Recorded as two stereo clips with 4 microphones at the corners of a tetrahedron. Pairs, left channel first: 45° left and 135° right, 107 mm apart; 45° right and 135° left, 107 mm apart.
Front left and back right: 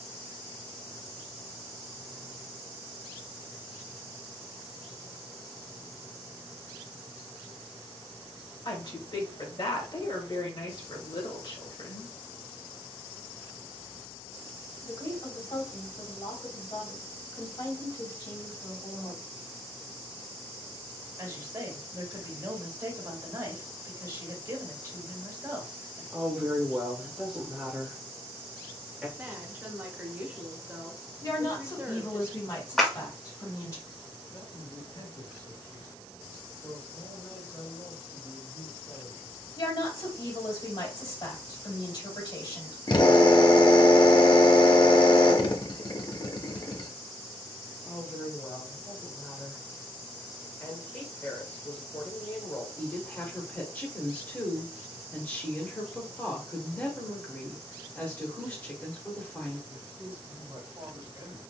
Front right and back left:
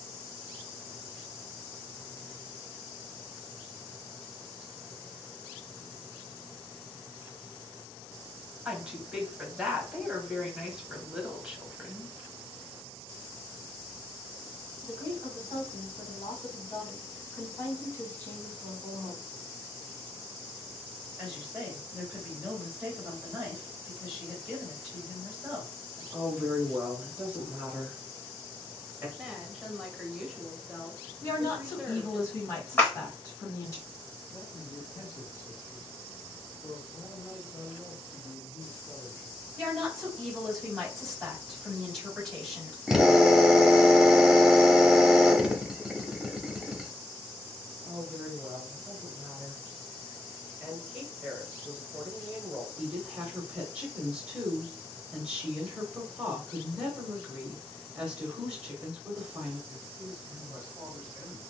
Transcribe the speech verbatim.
I'm too big for that. They are very nice for little children. The grief of the Sultan for the loss of his daughter confined him to his chamber for a whole month. As you say, there could be no mistake about the knife, because she had given it to him herself. Oh, very well. It doesn't matter. Madge, unlike her usual self, they are not so evil as we might suspect from the inter- That is the attentive system. For all knights I love to be in his fellowship. They are not so evil as we might suspect from the interpretation. Oh, very well. It doesn't matter. And Kate Paris was accordingly enrolled. Edith had her pet chickens, too, and she and her papa could never agree as to whose chickens were the finest. It is in my father's errand.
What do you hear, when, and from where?
8.7 s a woman speaking: 55° left, 1.2 m
14.8 s a woman speaking: 20° left, 2 m
21.2 s a woman speaking: 145° right, 1.6 m
26.1 s a woman speaking: 160° left, 0.9 m
29.2 s a woman speaking: 150° right, 0.9 m
31.2 s a woman speaking: straight ahead, 1.7 m
32.8 s a clap: 40° right, 1.0 m
34.3 s a man speaking: 5° left, 2 m
39.5 s a woman speaking: 40° left, 2 m
42.9 s a drill: 55° left, 0.6 m
47.8 s a woman speaking: 85° left, 1.0 m
52.8 s a woman speaking: 75° left, 0.9 m
59.7 s a man speaking: 145° right, 1.2 m